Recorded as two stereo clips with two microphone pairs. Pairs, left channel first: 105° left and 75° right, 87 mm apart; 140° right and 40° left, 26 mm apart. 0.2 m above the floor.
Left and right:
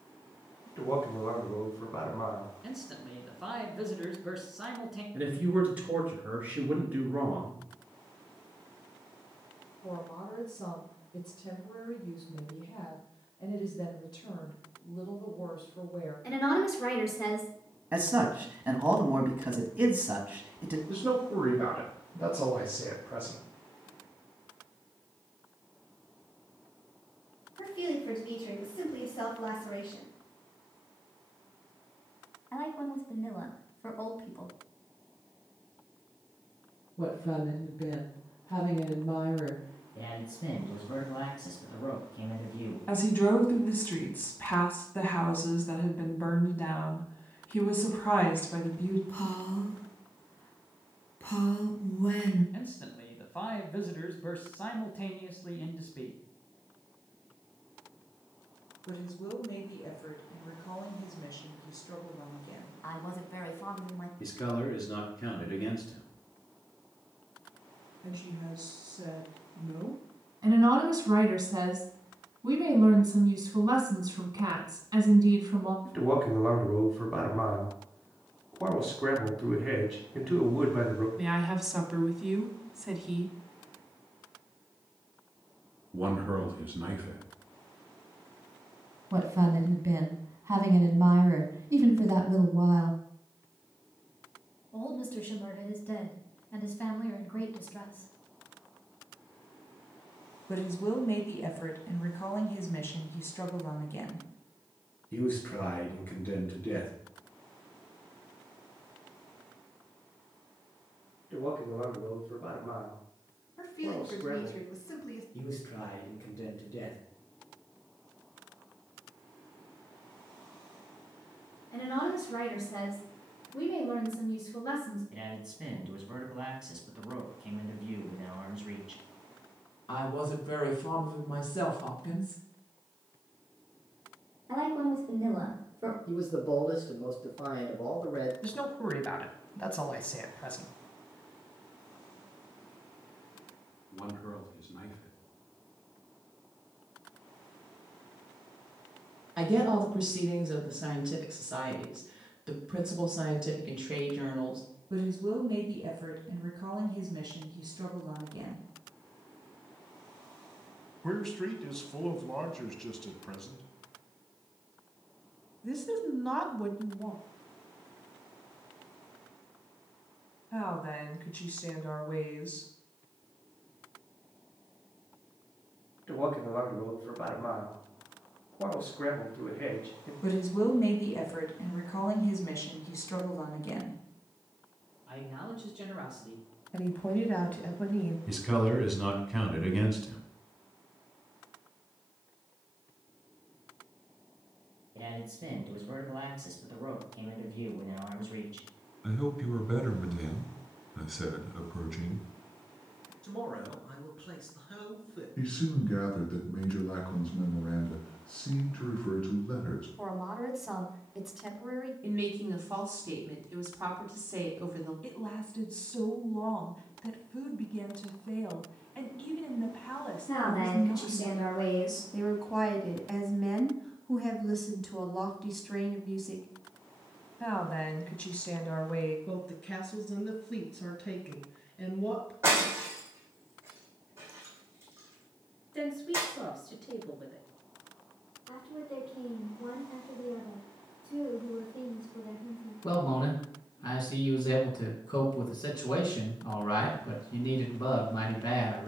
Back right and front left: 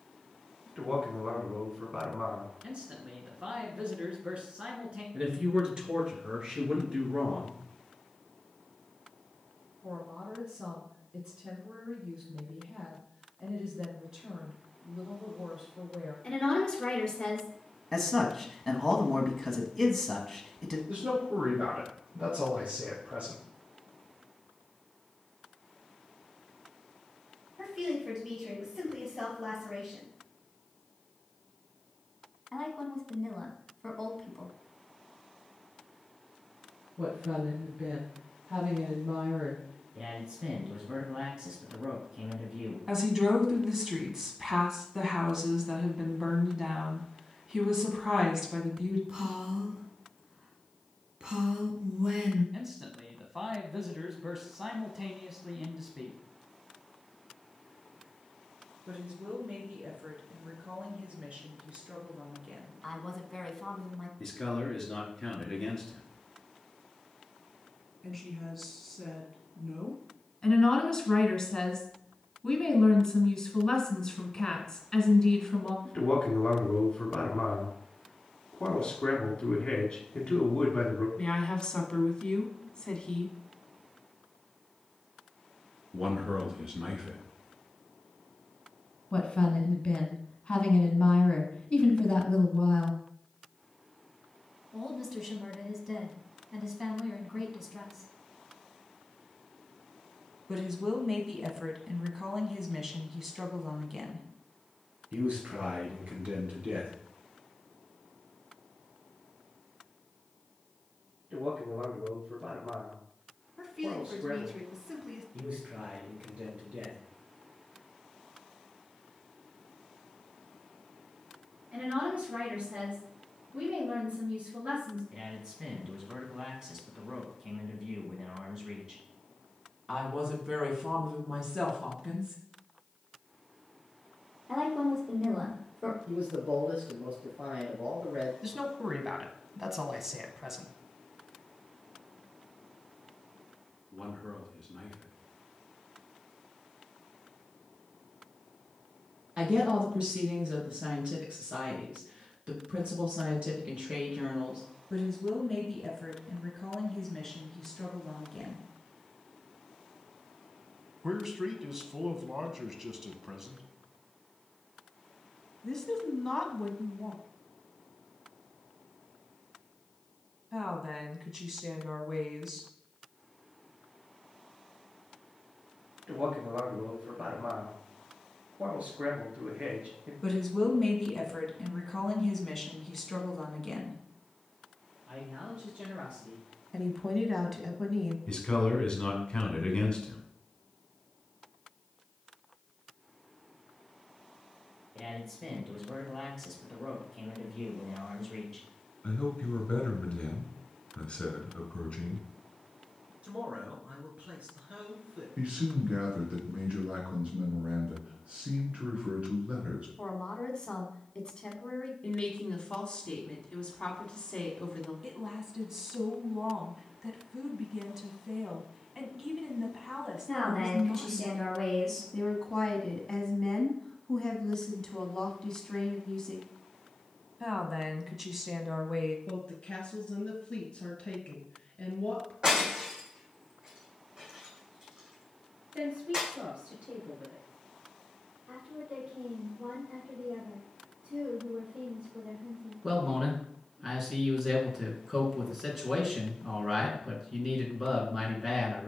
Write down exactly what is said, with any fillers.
After walking along the road for about a mile. Instantly, the five visitors burst simultaneously. And if you were to torture her, she wouldn't do wrong. For a moderate sum, its temporary use may be had, and it is then returned, little the worse for wear. An anonymous writer says, as such, and all the more because it is such, it did. There's no worry about it. That's all I say at present. Her feeling for Dimitri was simply a self-laceration. I like one with vanilla, for old people. What fun it had been, having an admirer. It added spin to his vertical axis, but the rope came into view. As he drove through the streets, past the houses that had been burned down, he was surprised by the beauty. Paul? Paul, when? Instantly, the five visitors burst simultaneously into speech. But his will made the effort, and recalling his mission, he struggled on again. I wasn't very fond of my... His color is not counted against him. And she has said no? An anonymous writer says, we may learn some useful lessons from cats, as indeed from all... After walking along the road for about a mile, Poirot scrambled through a hedge into a wood by the road. May I have supper with you? Said he. One hurled his knife at. What fun it had been, having an admirer, even for that little while. Old Mister Shimerda is dead, and his family are in great distress. But his will made the effort, and recalling his mission, he struggled on again. He was tried and condemned to death. After walking along the road for about a mile. Her feeling for Dimitri was simply as... He was tried and condemned to death. An anonymous writer says, we may learn some useful lessons. It added spin to his vertical axis, but the rope came into view within arm's reach. I wasn't very fond of it myself, Hopkins. I like one with vanilla. For he was the boldest and most defiant of all the red... There's no worry about it. That's all I say at present. One hurled his knife at. I get all the proceedings of the scientific societies, the principal scientific and trade journals. But his will made the effort, and recalling his mission, he struggled on again. Queer Street is full of lodgers just at present. This is not what you want. How then could she stand our ways? After walking along the road for about a mile, Poirot scrambled through a hedge. But his will made the effort, and recalling his mission, he struggled on again. I acknowledge his generosity. And he pointed out to Eponine. His color is not counted against him. It added spin to his vertical axis, but the rope came into view within arm's reach. I hope you are better, madame, I said, approaching. Tomorrow I will place the whole thing. He soon gathered that Major Lackland's memoranda seemed to refer to letters. For a moderate sum, it's temporary. In making a false statement, it was proper to say over the... It lasted so long that food began to fail, and even in the palace... Now then, could she stand our ways? They were quieted as men who have listened to a lofty strain of music. How then could she stand our way? Both the castles and the fleets are taken, and what... Then sweet sauce to table with it. Afterward there came, one after the other, two who were famous for their hunting. Well, Mona, I see you was able to cope with the situation all right, but you needed Bug mighty bad.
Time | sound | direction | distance
0.7 | a man speaking | 90° left | 1.9 m
2.6 | a man speaking | 10° left | 2 m
5.1 | a man speaking | 5° right | 2.5 m
9.8 | a woman speaking | 95° left | 2.5 m
16.2 | a woman speaking | 155° left | 2.5 m
17.9 | a man speaking | 35° right | 1.2 m
20.9 | a man speaking | 30° left | 3.5 m
27.6 | a woman speaking | 115° left | 3.5 m
32.5 | a woman speaking | 145° left | 1.4 m
37.0 | a woman speaking | 70° left | 3 m
40.0 | a man speaking | 90° left | 3 m
42.9 | a woman speaking | 75° left | 1.6 m
49.1 | a woman speaking | 55° left | 1.4 m
52.5 | a man speaking | 85° left | 1.0 m
58.9 | a woman speaking | 70° left | 2 m
62.8 | a woman speaking | 140° left | 1.4 m
64.2 | a man speaking | 140° left | 2.5 m
68.0 | a woman speaking | 45° right | 3 m
70.4 | a woman speaking | 75° right | 1.6 m
75.8 | a man speaking | 165° right | 1.3 m
81.2 | a woman speaking | 155° right | 1.1 m
85.9 | a man speaking | 10° right | 2 m
89.1 | a woman speaking | 110° right | 1.3 m
94.7 | a woman speaking | 100° left | 1.5 m
100.5 | a woman speaking | 95° left | 1.4 m
105.1 | a man speaking | 40° left | 3 m
111.3 | a man speaking | 25° left | 4 m
113.6 | a woman speaking | 110° left | 1.6 m
115.3 | a man speaking | 65° left | 4 m
121.7 | a woman speaking | 70° left | 4 m
125.1 | a man speaking | straight ahead | 1.9 m
129.9 | a woman speaking | 105° left | 3 m
134.5 | a woman speaking | 25° right | 3.5 m
136.1 | a man speaking | 60° left | 4 m
138.4 | a man speaking | 70° left | 1.0 m
143.9 | a man speaking | 135° left | 2.5 m
149.4 | a woman speaking | 5° left | 3.5 m
154.9 | a woman speaking | 60° right | 1.8 m
161.0 | a man speaking | 30° left | 1.1 m
165.6 | a woman speaking | 170° right | 1.0 m
170.5 | a woman speaking | 70° left | 1.3 m
176.1 | a man speaking | 40° left | 3.5 m
180.2 | a woman speaking | 140° left | 1.7 m
185.1 | a man speaking | 15° left | 4.5 m
186.7 | a woman speaking | 120° left | 1.1 m
188.3 | a man speaking | 160° right | 1.6 m
194.9 | a man speaking | 35° right | 3 m
199.0 | a man speaking | 165° right | 1.6 m
203.2 | a man speaking | 30° left | 2.5 m
205.4 | a man speaking | 35° left | 2.5 m
210.0 | a woman speaking | 155° right | 1.3 m
212.0 | a woman speaking | 110° right | 1.2 m
215.0 | a woman speaking | 60° left | 1.3 m
220.3 | a woman speaking | 140° left | 2.5 m
222.1 | a woman speaking | 165° right | 1.1 m
227.4 | a woman speaking | 75° left | 1.0 m
229.3 | a woman speaking | 175° left | 2 m
232.4 | breaking glass | 15° right | 3.5 m
235.7 | a woman speaking | 20° left | 3.5 m
238.5 | a woman speaking | 95° left | 4.5 m
242.8 | a man speaking | 115° left | 2.5 m